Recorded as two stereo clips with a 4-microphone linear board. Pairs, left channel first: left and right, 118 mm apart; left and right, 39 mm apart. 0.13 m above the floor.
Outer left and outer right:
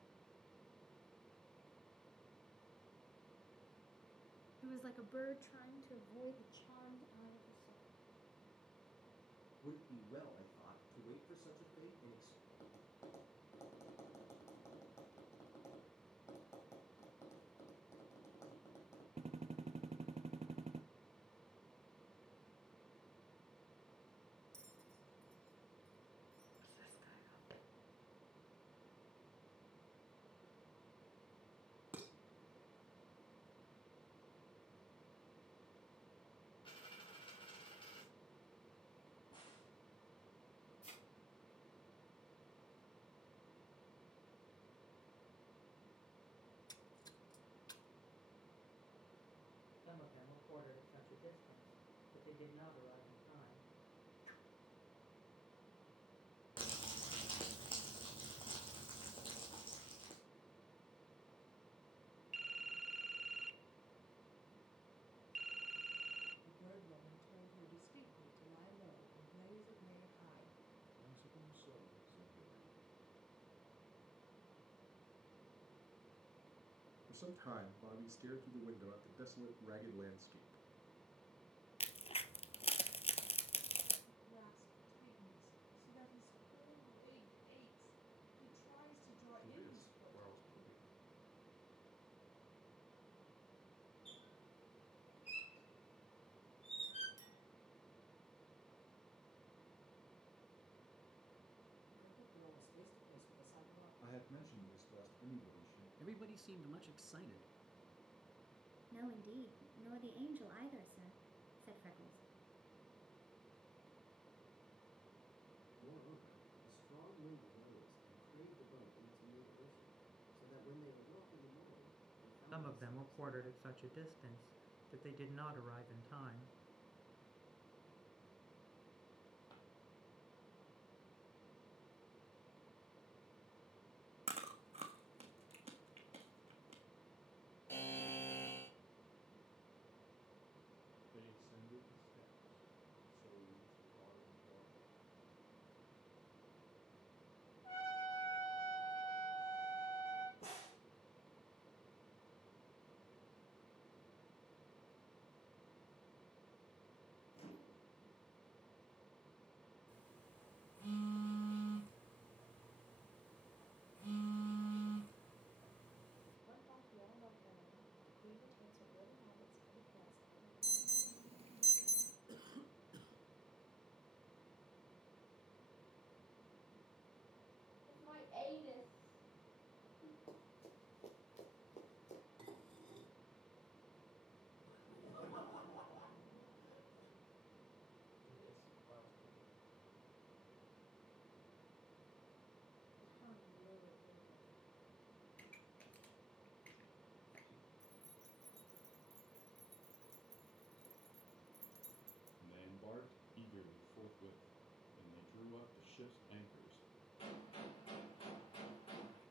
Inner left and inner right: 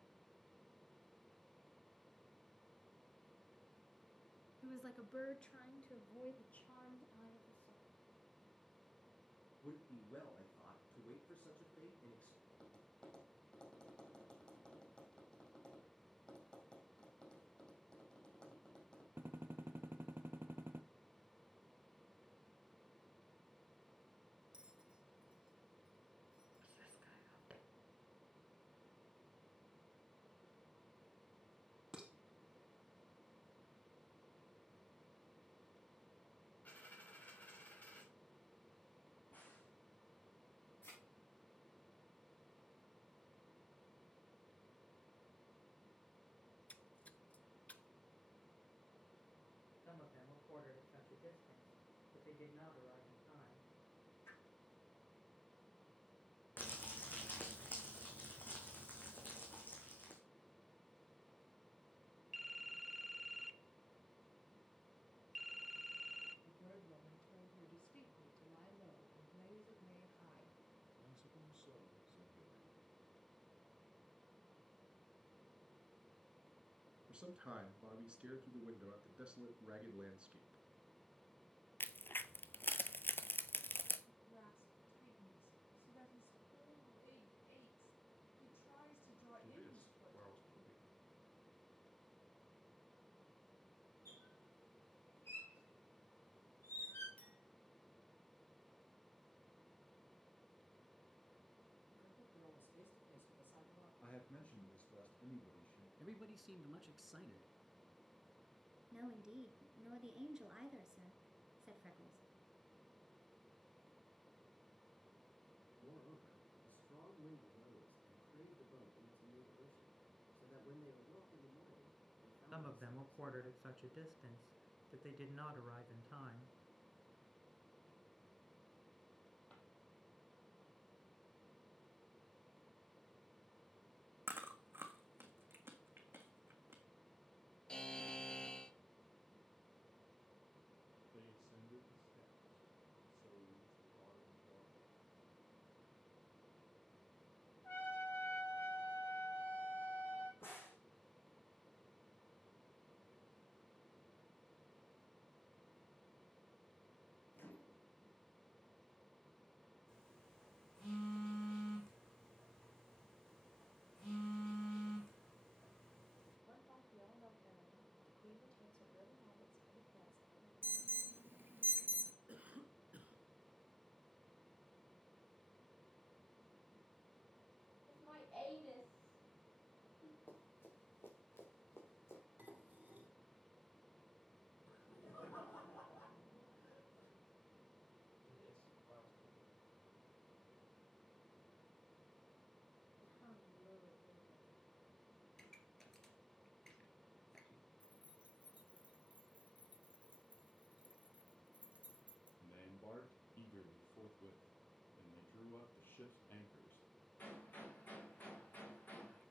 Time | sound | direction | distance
4.6 | a woman speaking | centre (ahead or behind) | 1.0 m
9.6 | a man speaking | 35° left (ahead or behind) | 1.8 m
12.5 | tapping | 25° left (ahead or behind) | 4.5 m
19.2 | a gunshot | 70° right (ahead or behind) | 0.6 m
24.5 | a bell | 25° right (ahead or behind) | 1.2 m
26.6 | whispering | 25° right (ahead or behind) | 1.6 m
31.9 | dishes clattering | 15° right (ahead or behind) | 2.5 m
36.6 | a dropped coin | 45° left (ahead or behind) | 3 m
39.3 | a crack | 40° left (ahead or behind) | 5.5 m
40.8 | a thud | 65° left (ahead or behind) | 5.5 m
46.5 | a splash | 35° left (ahead or behind) | 0.6 m
49.9 | a man speaking | 55° left (ahead or behind) | 2.5 m
54.2 | a whoosh | 75° left (ahead or behind) | 5.5 m
56.6 | crumpling | 45° left (ahead or behind) | 2.5 m
62.3 | a phone ringing | centre (ahead or behind) | 0.6 m
66.5 | a woman speaking | 25° left (ahead or behind) | 3 m
71.0 | a man speaking | 15° right (ahead or behind) | 1.8 m
77.1 | a man speaking | 25° right (ahead or behind) | 1.9 m
81.8 | a crack | 60° left (ahead or behind) | 0.6 m
84.1 | a woman speaking | 60° left (ahead or behind) | 6.5 m
89.4 | a man speaking | 30° left (ahead or behind) | 1.8 m
94.0 | a squeak | 70° left (ahead or behind) | 6 m
97.2 | a clink | 30° left (ahead or behind) | 3 m
102.0 | a woman speaking | 60° left (ahead or behind) | 5 m
104.0 | a man speaking | 30° left (ahead or behind) | 2 m
106.0 | a man speaking | centre (ahead or behind) | 1.1 m
108.9 | a woman speaking | 15° right (ahead or behind) | 1.7 m
115.8 | a man speaking | 40° left (ahead or behind) | 6 m
122.5 | a man speaking | 5° right (ahead or behind) | 1.2 m
129.5 | a drawer | 35° left (ahead or behind) | 3 m
134.3 | chewing | 60° right (ahead or behind) | 1.5 m
137.7 | a buzzer | 20° left (ahead or behind) | 0.6 m
141.1 | a man speaking | 5° left (ahead or behind) | 2 m
147.6 | a trumpet | 55° left (ahead or behind) | 4 m
150.4 | a crack | 65° left (ahead or behind) | 6 m
157.3 | a microwave | 55° left (ahead or behind) | 2 m
159.9 | a phone buzzing | 15° left (ahead or behind) | 4 m
166.5 | a woman speaking | 30° left (ahead or behind) | 4.5 m
170.6 | an alarm | 60° right (ahead or behind) | 1.3 m
172.3 | a cough | 40° right (ahead or behind) | 1.8 m
177.9 | laughter | 10° left (ahead or behind) | 3 m
180.3 | running footsteps | 55° left (ahead or behind) | 4 m
182.4 | dishes clattering | 45° right (ahead or behind) | 2.5 m
184.7 | laughter | 70° left (ahead or behind) | 5.5 m
188.2 | a man speaking | 25° left (ahead or behind) | 4.5 m
193.0 | a woman speaking | 50° left (ahead or behind) | 4.5 m
195.3 | a pop | 10° left (ahead or behind) | 2.5 m
197.8 | keys jangling | 30° right (ahead or behind) | 1.8 m
202.4 | a man speaking | 60° left (ahead or behind) | 2.5 m
207.2 | a gunshot | 55° left (ahead or behind) | 5 m